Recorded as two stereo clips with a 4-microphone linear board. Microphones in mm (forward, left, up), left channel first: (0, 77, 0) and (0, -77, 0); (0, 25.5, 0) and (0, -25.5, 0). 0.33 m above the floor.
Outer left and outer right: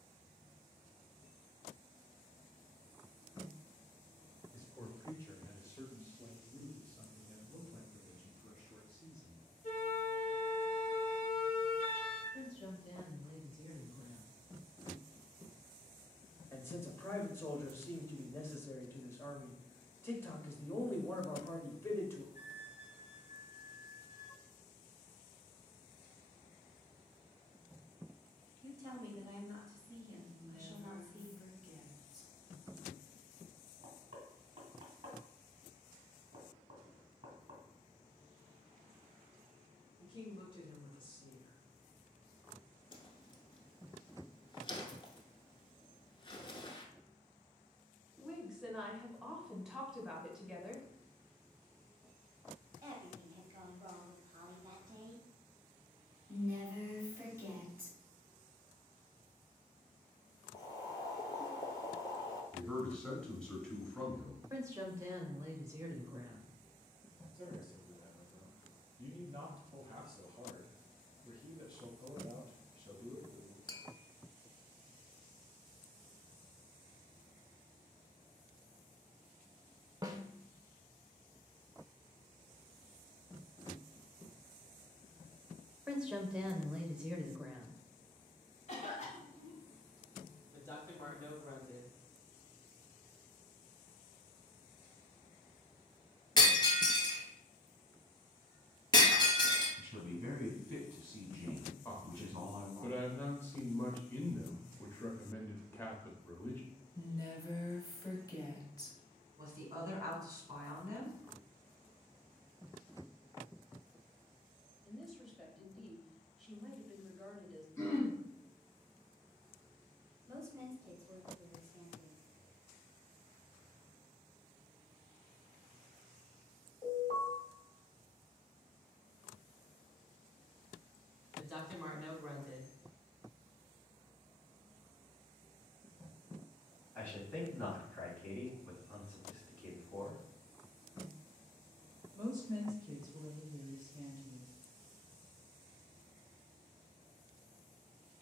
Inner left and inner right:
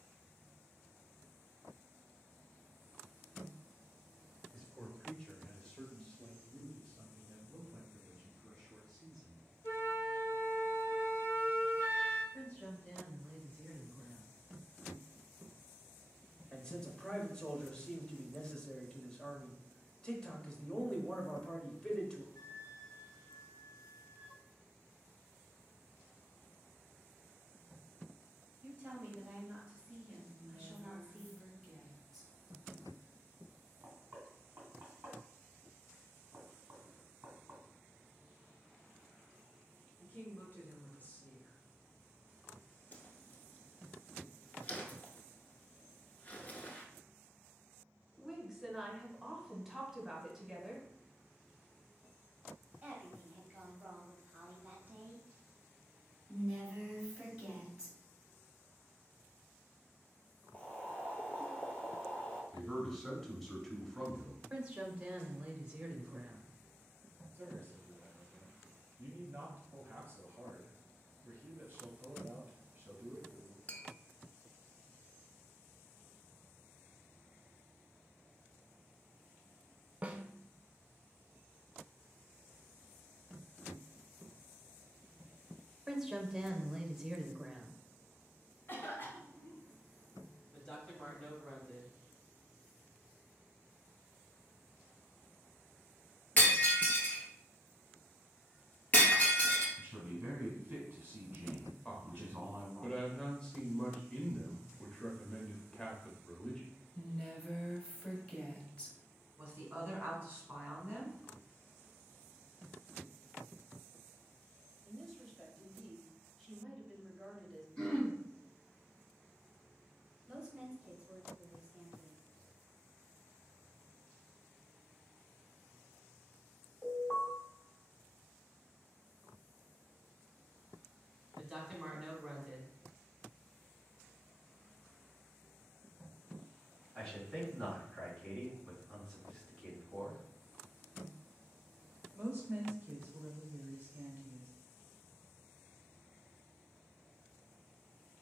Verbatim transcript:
This poor creature had a certain slight need, something that looked like religion for a short season. Prince jumped down and laid his ear to the ground. And since a private soldier seemed to be necessary to this army, Tik-Tok is the only one of our party fitted to... You tell me that I am not to see him. I shall not see him again. The king looked at him with a sneer. Wiggs and I have often talked about it together. Everything had gone wrong with Polly that day. Never forget. He heard a sentence or two from him. Prince jumped down and laid his ear to the ground. You need not pull half so hard, for he that shall pull it out shall do it with you. Prince jumped down and laid his ear to the ground. But Doctor Martineau grunted. Shall be very fit to see Jane, which is all I want. But I have not seen much in them which recommended Catholic religion. Never forget. Was the other out to spy on them? In this respect, indeed, she might have been regarded as... Most men's sticks work for their family. But Doctor Martineau grunted. I should think not, cried Katie, with unsophisticated horror. Most men's kids will ever use Ganges.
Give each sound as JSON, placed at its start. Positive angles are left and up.
{"t": 4.5, "sound": "a man speaking", "side_deg": 20, "distance_m": 1.2}
{"t": 9.6, "sound": "a flute", "side_deg": 65, "distance_m": 1.4}
{"t": 12.3, "sound": "a woman speaking", "side_deg": 35, "distance_m": 1.6}
{"t": 16.5, "sound": "a man speaking", "side_deg": 15, "distance_m": 1.0}
{"t": 22.4, "sound": "a flute", "side_deg": 85, "distance_m": 1.4}
{"t": 28.6, "sound": "a woman speaking", "side_deg": -20, "distance_m": 2.0}
{"t": 30.3, "sound": "a woman speaking", "side_deg": 0, "distance_m": 2.0}
{"t": 33.8, "sound": "knocking", "side_deg": -40, "distance_m": 2.5}
{"t": 40.0, "sound": "a woman speaking", "side_deg": 35, "distance_m": 1.5}
{"t": 42.9, "sound": "a whoosh", "side_deg": 35, "distance_m": 0.9}
{"t": 48.2, "sound": "a woman speaking", "side_deg": -5, "distance_m": 1.3}
{"t": 52.8, "sound": "a woman speaking", "side_deg": -25, "distance_m": 1.9}
{"t": 56.3, "sound": "a woman speaking", "side_deg": -15, "distance_m": 2.5}
{"t": 60.5, "sound": "boiling", "side_deg": 25, "distance_m": 1.2}
{"t": 62.5, "sound": "a man speaking", "side_deg": 5, "distance_m": 1.5}
{"t": 64.5, "sound": "a woman speaking", "side_deg": -20, "distance_m": 1.0}
{"t": 67.3, "sound": "a man speaking", "side_deg": -40, "distance_m": 2.0}
{"t": 73.7, "sound": "tapping", "side_deg": 30, "distance_m": 0.6}
{"t": 80.0, "sound": "a snare drum", "side_deg": -25, "distance_m": 0.5}
{"t": 85.9, "sound": "a woman speaking", "side_deg": -5, "distance_m": 0.9}
{"t": 88.7, "sound": "a cough", "side_deg": 50, "distance_m": 1.3}
{"t": 90.5, "sound": "a man speaking", "side_deg": 20, "distance_m": 1.7}
{"t": 96.4, "sound": "breaking glass", "side_deg": 30, "distance_m": 1.7}
{"t": 99.8, "sound": "a man speaking", "side_deg": -35, "distance_m": 2.5}
{"t": 101.8, "sound": "a man speaking", "side_deg": 15, "distance_m": 0.8}
{"t": 107.0, "sound": "a woman speaking", "side_deg": 25, "distance_m": 1.4}
{"t": 109.4, "sound": "a woman speaking", "side_deg": -20, "distance_m": 2.5}
{"t": 114.8, "sound": "a woman speaking", "side_deg": 0, "distance_m": 1.4}
{"t": 117.8, "sound": "throat clearing", "side_deg": 15, "distance_m": 2.5}
{"t": 120.3, "sound": "a woman speaking", "side_deg": -20, "distance_m": 1.1}
{"t": 126.8, "sound": "an alarm", "side_deg": 50, "distance_m": 2.5}
{"t": 131.4, "sound": "a man speaking", "side_deg": 0, "distance_m": 1.6}
{"t": 136.9, "sound": "a man speaking", "side_deg": 15, "distance_m": 2.5}
{"t": 142.1, "sound": "a woman speaking", "side_deg": -25, "distance_m": 1.0}